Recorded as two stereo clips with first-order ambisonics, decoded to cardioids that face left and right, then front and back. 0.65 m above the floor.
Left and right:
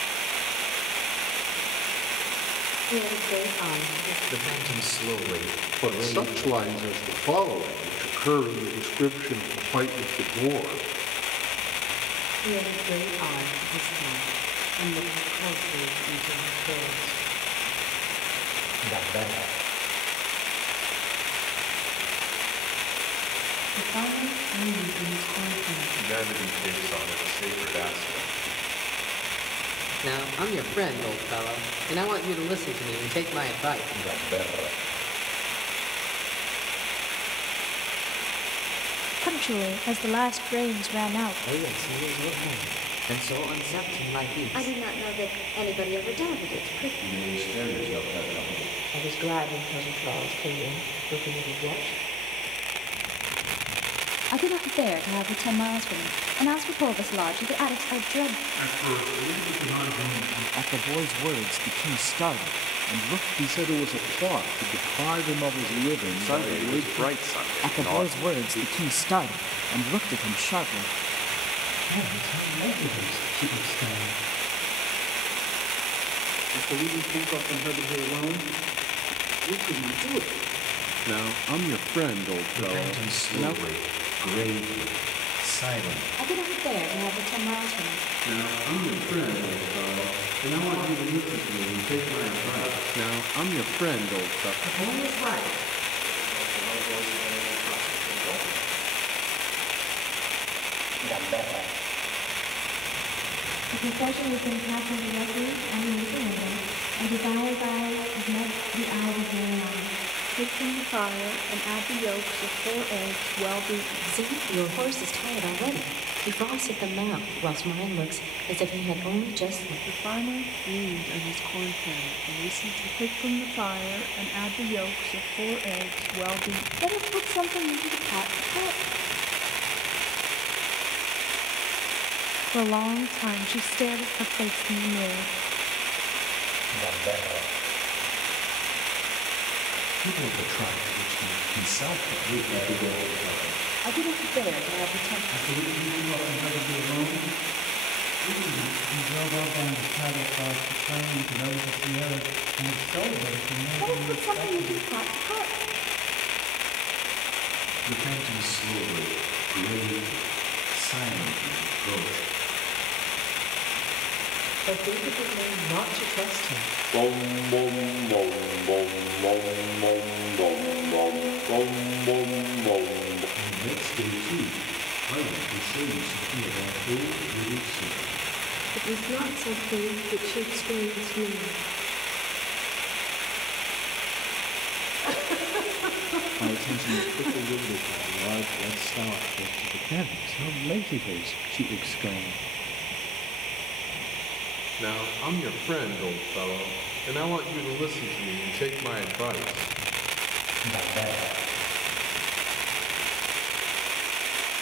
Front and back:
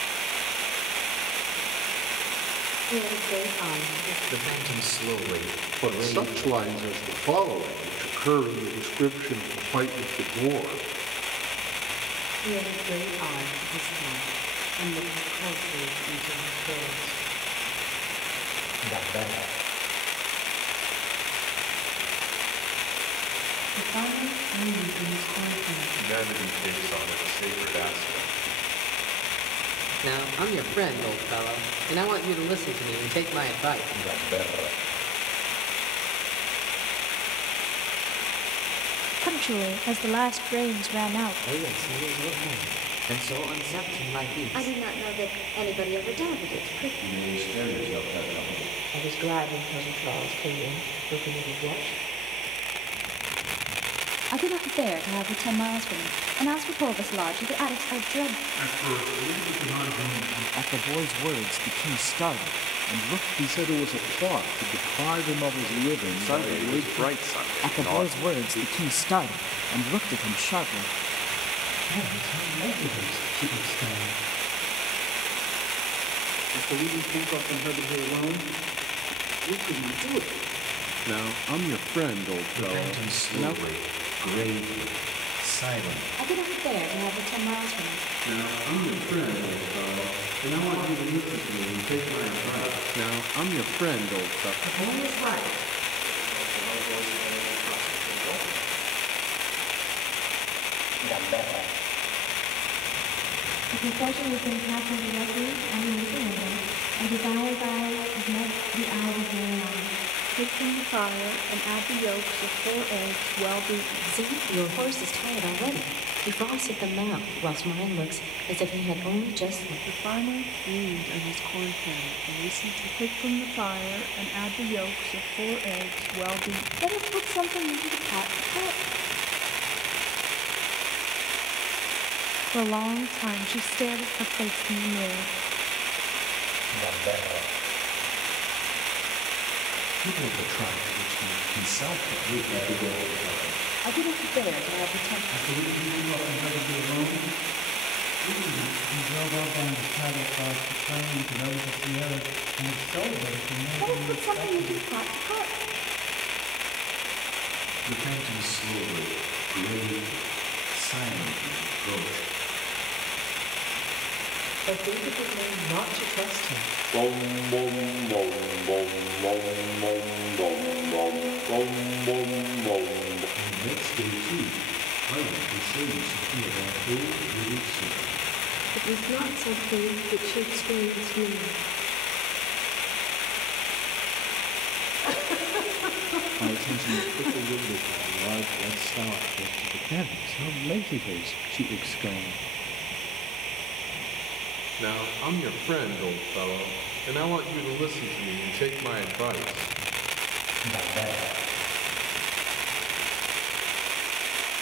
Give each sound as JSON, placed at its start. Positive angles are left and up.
{"t": 2.9, "sound": "a woman speaking", "azimuth_deg": 105, "distance_m": 2.5}
{"t": 4.3, "sound": "a man speaking", "azimuth_deg": 170, "distance_m": 2.5}
{"t": 5.8, "sound": "a man speaking", "azimuth_deg": 145, "distance_m": 1.9}
{"t": 12.4, "sound": "a woman speaking", "azimuth_deg": 110, "distance_m": 3.0}
{"t": 18.8, "sound": "a man speaking", "azimuth_deg": 55, "distance_m": 1.8}
{"t": 23.8, "sound": "a woman speaking", "azimuth_deg": 145, "distance_m": 4.5}
{"t": 26.0, "sound": "a man speaking", "azimuth_deg": 170, "distance_m": 3.5}
{"t": 30.0, "sound": "a man speaking", "azimuth_deg": 170, "distance_m": 1.9}
{"t": 33.9, "sound": "a man speaking", "azimuth_deg": 15, "distance_m": 1.2}
{"t": 39.2, "sound": "a woman speaking", "azimuth_deg": 155, "distance_m": 0.6}
{"t": 41.5, "sound": "a man speaking", "azimuth_deg": 100, "distance_m": 2.0}
{"t": 44.5, "sound": "a woman speaking", "azimuth_deg": 145, "distance_m": 1.8}
{"t": 47.0, "sound": "a man speaking", "azimuth_deg": 170, "distance_m": 4.0}
{"t": 48.9, "sound": "a woman speaking", "azimuth_deg": 150, "distance_m": 2.5}
{"t": 54.3, "sound": "a woman speaking", "azimuth_deg": 110, "distance_m": 1.0}
{"t": 58.5, "sound": "a man speaking", "azimuth_deg": 105, "distance_m": 6.0}
{"t": 60.6, "sound": "a man speaking", "azimuth_deg": -120, "distance_m": 0.5}
{"t": 63.4, "sound": "a man speaking", "azimuth_deg": 5, "distance_m": 1.1}
{"t": 66.2, "sound": "a man speaking", "azimuth_deg": 30, "distance_m": 0.9}
{"t": 67.6, "sound": "a man speaking", "azimuth_deg": 10, "distance_m": 0.5}
{"t": 71.9, "sound": "a man speaking", "azimuth_deg": 85, "distance_m": 5.0}
{"t": 76.5, "sound": "a man speaking", "azimuth_deg": -160, "distance_m": 1.9}
{"t": 81.1, "sound": "a man speaking", "azimuth_deg": -125, "distance_m": 0.7}
{"t": 82.5, "sound": "a man speaking", "azimuth_deg": 160, "distance_m": 3.0}
{"t": 86.2, "sound": "a woman speaking", "azimuth_deg": 170, "distance_m": 2.0}
{"t": 88.2, "sound": "a man speaking", "azimuth_deg": 150, "distance_m": 7.0}
{"t": 93.0, "sound": "a man speaking", "azimuth_deg": -160, "distance_m": 0.9}
{"t": 94.6, "sound": "a man speaking", "azimuth_deg": 155, "distance_m": 6.0}
{"t": 101.0, "sound": "a man speaking", "azimuth_deg": -25, "distance_m": 2.0}
{"t": 103.7, "sound": "a woman speaking", "azimuth_deg": 65, "distance_m": 3.5}
{"t": 110.4, "sound": "a woman speaking", "azimuth_deg": -165, "distance_m": 1.4}
{"t": 114.1, "sound": "a woman speaking", "azimuth_deg": -130, "distance_m": 1.5}
{"t": 119.9, "sound": "a woman speaking", "azimuth_deg": -170, "distance_m": 1.0}
{"t": 123.0, "sound": "a woman speaking", "azimuth_deg": -155, "distance_m": 0.8}
{"t": 126.8, "sound": "a woman speaking", "azimuth_deg": 50, "distance_m": 1.3}
{"t": 132.5, "sound": "a woman speaking", "azimuth_deg": 95, "distance_m": 0.7}
{"t": 136.7, "sound": "a man speaking", "azimuth_deg": -160, "distance_m": 2.5}
{"t": 140.0, "sound": "a man speaking", "azimuth_deg": 120, "distance_m": 4.0}
{"t": 142.2, "sound": "a man speaking", "azimuth_deg": 90, "distance_m": 8.5}
{"t": 143.8, "sound": "a woman speaking", "azimuth_deg": 5, "distance_m": 2.0}
{"t": 145.3, "sound": "a man speaking", "azimuth_deg": 170, "distance_m": 8.5}
{"t": 148.9, "sound": "a woman speaking", "azimuth_deg": 40, "distance_m": 3.5}
{"t": 153.8, "sound": "a woman speaking", "azimuth_deg": -165, "distance_m": 1.7}
{"t": 157.9, "sound": "a man speaking", "azimuth_deg": 130, "distance_m": 6.5}
{"t": 164.7, "sound": "a woman speaking", "azimuth_deg": 140, "distance_m": 3.0}
{"t": 166.9, "sound": "singing", "azimuth_deg": 90, "distance_m": 1.7}
{"t": 173.4, "sound": "a man speaking", "azimuth_deg": 115, "distance_m": 7.5}
{"t": 178.8, "sound": "a woman speaking", "azimuth_deg": 10, "distance_m": 2.0}
{"t": 185.0, "sound": "a giggle", "azimuth_deg": 25, "distance_m": 3.0}
{"t": 186.4, "sound": "a man speaking", "azimuth_deg": 120, "distance_m": 1.7}
{"t": 189.9, "sound": "a man speaking", "azimuth_deg": -135, "distance_m": 0.8}
{"t": 194.8, "sound": "a man speaking", "azimuth_deg": 180, "distance_m": 1.8}
{"t": 200.6, "sound": "a man speaking", "azimuth_deg": 105, "distance_m": 6.5}